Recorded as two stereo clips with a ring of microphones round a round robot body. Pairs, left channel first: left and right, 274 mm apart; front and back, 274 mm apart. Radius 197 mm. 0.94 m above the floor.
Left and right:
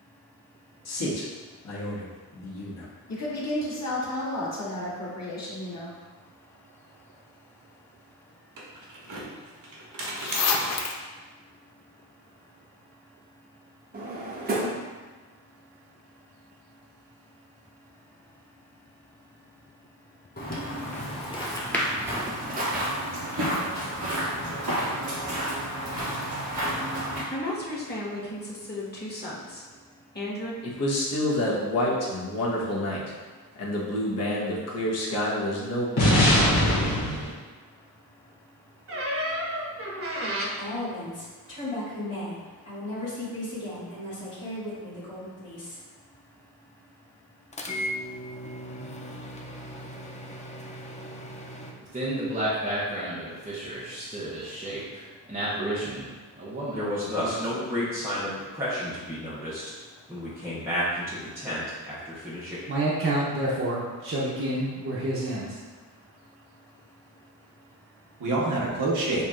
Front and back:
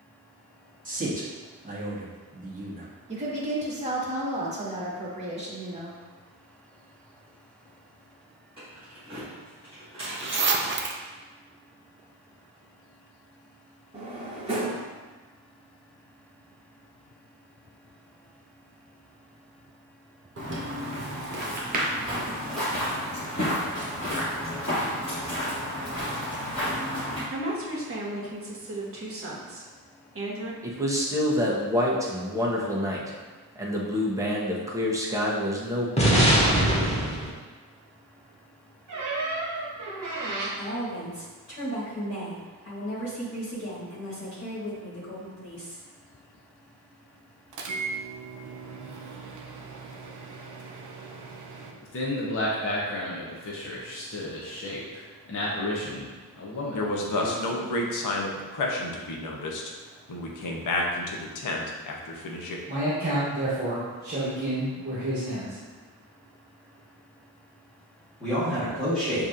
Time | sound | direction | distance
0.8 | a man speaking | 115° left | 1.3 m
3.1 | a woman speaking | 115° left | 1.8 m
8.6 | keys jangling | 105° right | 1.1 m
10.0 | a zipper | 125° left | 0.7 m
13.9 | a drawer | 120° right | 0.5 m
20.4 | footsteps | 145° left | 1.9 m
27.3 | a woman speaking | 145° left | 1.4 m
30.6 | a man speaking | 100° left | 1.1 m
36.0 | an explosion | 65° left | 1.1 m
38.9 | a squeak | 135° right | 0.9 m
40.6 | a woman speaking | 40° left | 1.6 m
47.5 | a microwave | 160° left | 0.7 m
51.8 | a man speaking | 25° right | 0.6 m
56.8 | a man speaking | 5° right | 0.7 m
62.7 | a man speaking | 120° right | 0.9 m
68.2 | a man speaking | 90° right | 1.0 m